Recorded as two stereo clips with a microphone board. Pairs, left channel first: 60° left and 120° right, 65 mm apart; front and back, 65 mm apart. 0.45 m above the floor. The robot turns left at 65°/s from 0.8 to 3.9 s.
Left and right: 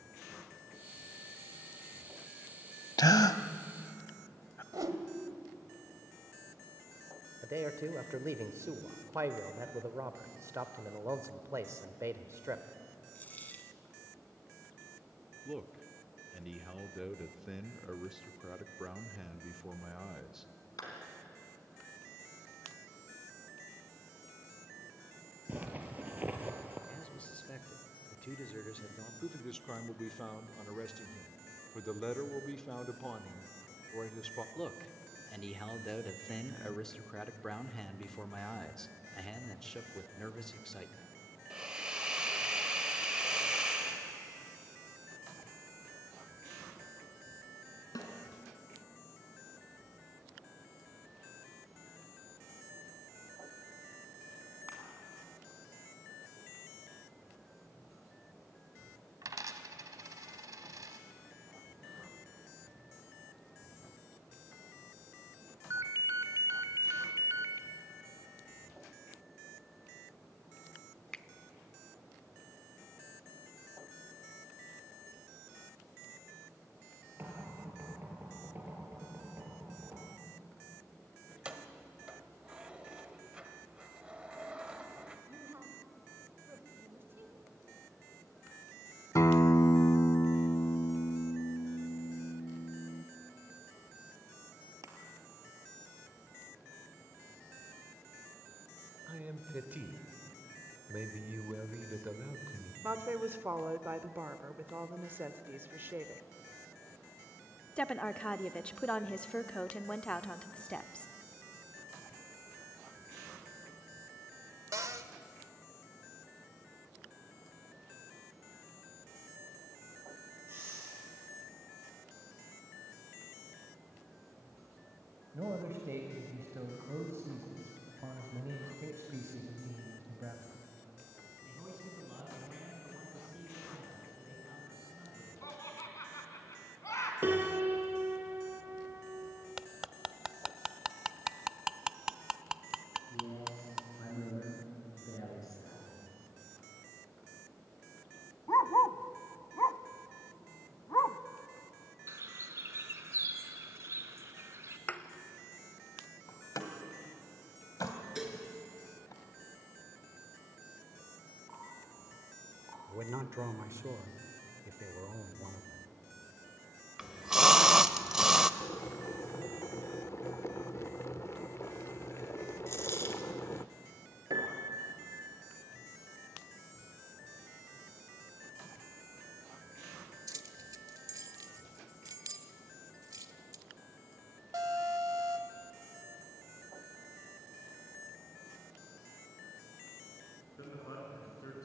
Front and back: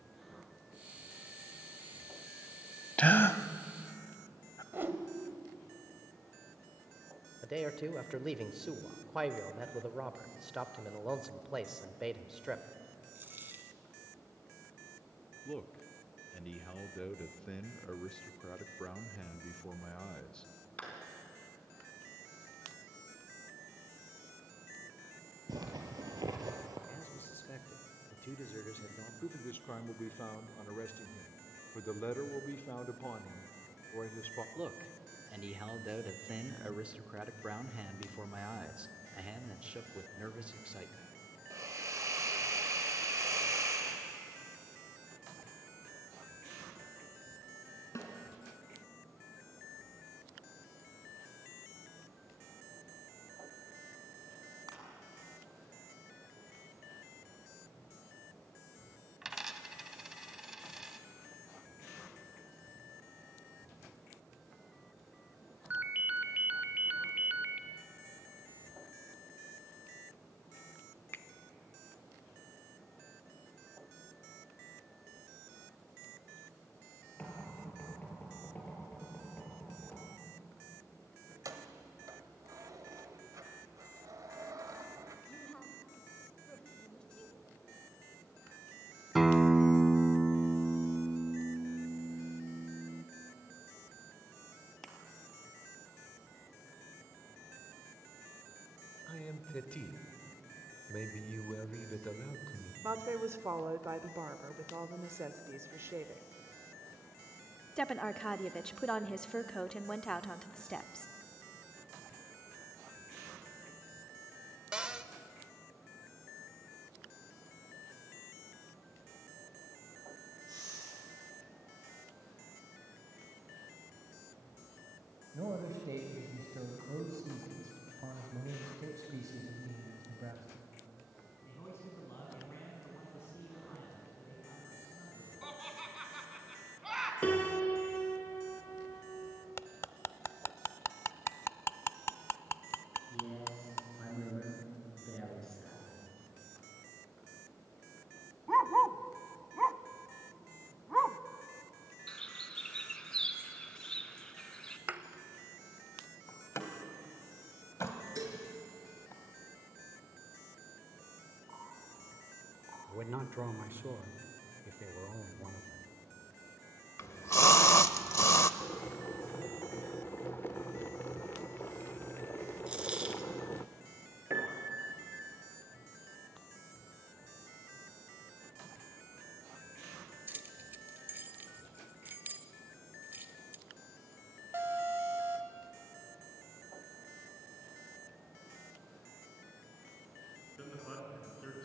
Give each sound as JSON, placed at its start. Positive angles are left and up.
{"t": 3.0, "sound": "a gasp", "azimuth_deg": 70, "distance_m": 0.8}
{"t": 4.7, "sound": "a whoosh", "azimuth_deg": -125, "distance_m": 1.6}
{"t": 7.4, "sound": "a man speaking", "azimuth_deg": -100, "distance_m": 1.3}
{"t": 13.2, "sound": "a dropped coin", "azimuth_deg": 125, "distance_m": 1.1}
{"t": 15.4, "sound": "a man speaking", "azimuth_deg": -50, "distance_m": 0.7}
{"t": 20.8, "sound": "a clap", "azimuth_deg": 70, "distance_m": 4.5}
{"t": 25.5, "sound": "a zipper", "azimuth_deg": 175, "distance_m": 2.0}
{"t": 26.9, "sound": "a man speaking", "azimuth_deg": 10, "distance_m": 1.3}
{"t": 29.2, "sound": "a man speaking", "azimuth_deg": -10, "distance_m": 0.9}
{"t": 34.5, "sound": "a man speaking", "azimuth_deg": 130, "distance_m": 1.1}
{"t": 41.5, "sound": "a hiss", "azimuth_deg": 165, "distance_m": 2.5}
{"t": 48.0, "sound": "a snare drum", "azimuth_deg": 40, "distance_m": 3.5}
{"t": 54.7, "sound": "crushing", "azimuth_deg": 180, "distance_m": 5.0}
{"t": 59.2, "sound": "a dropped coin", "azimuth_deg": -95, "distance_m": 1.4}
{"t": 65.7, "sound": "a ringtone", "azimuth_deg": -120, "distance_m": 1.0}
{"t": 71.1, "sound": "a finger snap", "azimuth_deg": -5, "distance_m": 0.6}
{"t": 77.2, "sound": "knocking", "azimuth_deg": -65, "distance_m": 6.0}
{"t": 81.3, "sound": "keys jangling", "azimuth_deg": 165, "distance_m": 1.6}
{"t": 85.3, "sound": "a woman speaking", "azimuth_deg": -75, "distance_m": 2.0}
{"t": 89.2, "sound": "a guitar", "azimuth_deg": 95, "distance_m": 0.7}
{"t": 94.8, "sound": "crushing", "azimuth_deg": -85, "distance_m": 2.5}
{"t": 99.1, "sound": "a man speaking", "azimuth_deg": -65, "distance_m": 1.5}
{"t": 102.8, "sound": "a woman speaking", "azimuth_deg": -160, "distance_m": 1.0}
{"t": 107.8, "sound": "a woman speaking", "azimuth_deg": 50, "distance_m": 0.7}
{"t": 114.7, "sound": "a cupboard door", "azimuth_deg": -105, "distance_m": 1.0}
{"t": 120.5, "sound": "breathing", "azimuth_deg": -175, "distance_m": 9.0}
{"t": 125.3, "sound": "a man speaking", "azimuth_deg": -160, "distance_m": 1.9}
{"t": 131.4, "sound": "a man speaking", "azimuth_deg": -50, "distance_m": 4.5}
{"t": 135.4, "sound": "laughter", "azimuth_deg": 95, "distance_m": 4.0}
{"t": 137.2, "sound": "a piano", "azimuth_deg": -65, "distance_m": 2.5}
{"t": 139.6, "sound": "cutlery clinking", "azimuth_deg": -45, "distance_m": 0.5}
{"t": 143.1, "sound": "a man speaking", "azimuth_deg": 80, "distance_m": 7.0}
{"t": 148.5, "sound": "a dog barking", "azimuth_deg": 90, "distance_m": 0.7}
{"t": 152.1, "sound": "a bird", "azimuth_deg": -75, "distance_m": 1.3}
{"t": 154.9, "sound": "a thud", "azimuth_deg": 120, "distance_m": 1.1}
{"t": 156.3, "sound": "a door slam", "azimuth_deg": 40, "distance_m": 2.0}
{"t": 158.2, "sound": "dishes clattering", "azimuth_deg": 155, "distance_m": 4.0}
{"t": 161.5, "sound": "a running tap", "azimuth_deg": 165, "distance_m": 5.5}
{"t": 162.9, "sound": "a man speaking", "azimuth_deg": -140, "distance_m": 1.4}
{"t": 167.0, "sound": "a splash", "azimuth_deg": -40, "distance_m": 0.7}
{"t": 168.6, "sound": "boiling", "azimuth_deg": 40, "distance_m": 0.5}
{"t": 172.7, "sound": "a dropped coin", "azimuth_deg": 105, "distance_m": 1.2}
{"t": 174.3, "sound": "a piano", "azimuth_deg": -130, "distance_m": 3.0}
{"t": 180.3, "sound": "keys jangling", "azimuth_deg": -125, "distance_m": 1.1}
{"t": 184.5, "sound": "an alarm", "azimuth_deg": -130, "distance_m": 1.7}
{"t": 190.6, "sound": "a man speaking", "azimuth_deg": 80, "distance_m": 6.5}